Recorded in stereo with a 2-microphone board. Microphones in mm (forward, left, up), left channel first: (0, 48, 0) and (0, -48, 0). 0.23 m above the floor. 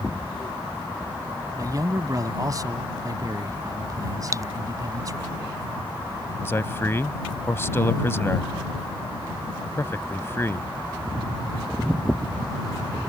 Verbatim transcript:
My younger brother, also librarian, applies in Independence Road. Was I free or still a prisoner? Perfectly free.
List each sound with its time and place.
1.6 s a man speaking: 40° right (ahead or behind)
4.3 s dripping: 35° right (ahead or behind)
6.4 s a man speaking: 25° left (ahead or behind)